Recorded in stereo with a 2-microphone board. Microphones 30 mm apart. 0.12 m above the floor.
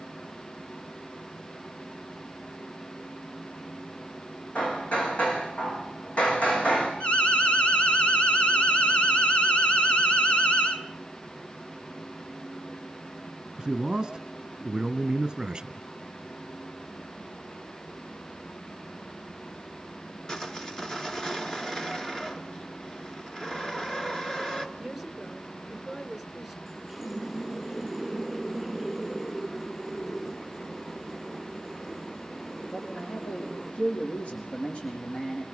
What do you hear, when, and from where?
4.5 s hammering: 55° left (ahead or behind), 6.5 m
7.0 s an alarm: 45° left (ahead or behind), 2.0 m
13.6 s a man speaking: 30° right (ahead or behind), 1.2 m
20.3 s sawing: 20° left (ahead or behind), 1.7 m
24.8 s a woman speaking: 5° left (ahead or behind), 2.0 m
26.7 s a running tap: 5° right (ahead or behind), 6.5 m
32.7 s a man speaking: 50° left (ahead or behind), 5.5 m